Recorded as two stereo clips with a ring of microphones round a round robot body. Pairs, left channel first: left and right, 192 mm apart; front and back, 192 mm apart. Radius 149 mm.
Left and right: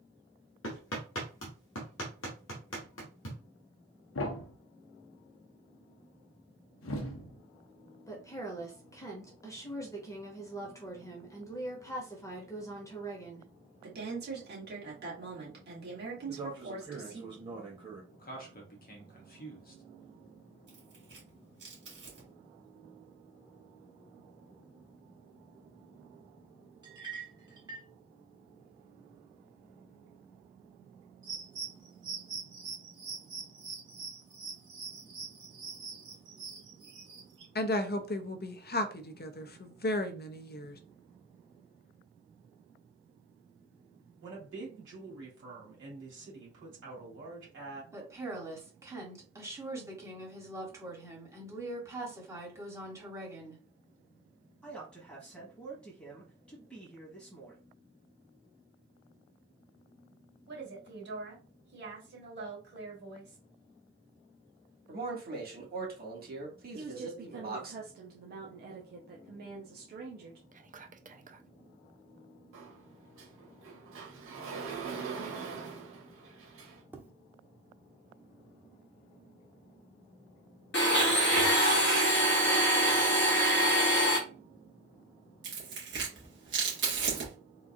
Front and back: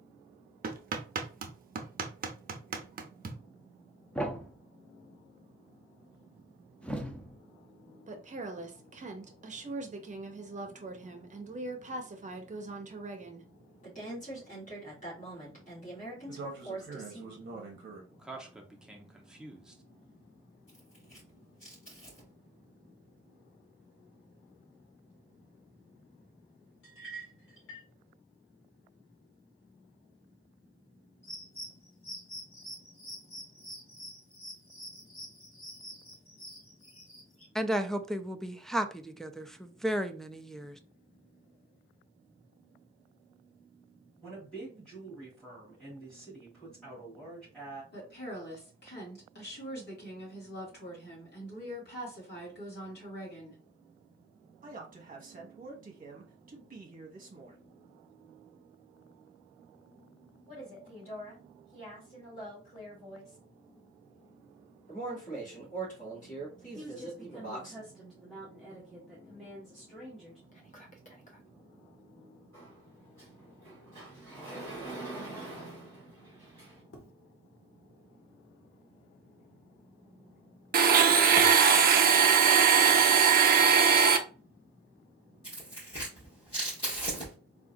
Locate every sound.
0.6 s hammering: 135° left, 0.7 m
4.2 s a thud: 85° left, 0.6 m
8.1 s a woman speaking: 155° left, 0.9 m
13.8 s a woman speaking: 60° right, 2 m
16.3 s a man speaking: 155° right, 0.7 m
18.1 s a man speaking: 95° left, 0.9 m
20.7 s tearing paper: 65° right, 2.5 m
26.8 s a clink: 20° right, 1.4 m
31.2 s a bird: 70° right, 2 m
37.5 s a woman speaking: 90° left, 0.5 m
44.2 s a woman speaking: 85° right, 2.5 m
47.9 s a woman speaking: 20° right, 1.8 m
54.6 s a man speaking: 175° left, 1.0 m
60.5 s a woman speaking: 65° right, 2.5 m
64.9 s a man speaking: 55° right, 1.8 m
66.8 s a woman speaking: 90° right, 0.7 m
70.5 s whispering: 45° right, 0.7 m
72.5 s a sliding door: 80° right, 1.1 m
76.9 s tapping: 10° right, 0.7 m
80.7 s a blender: 140° left, 0.5 m
85.4 s tearing paper: 70° right, 1.8 m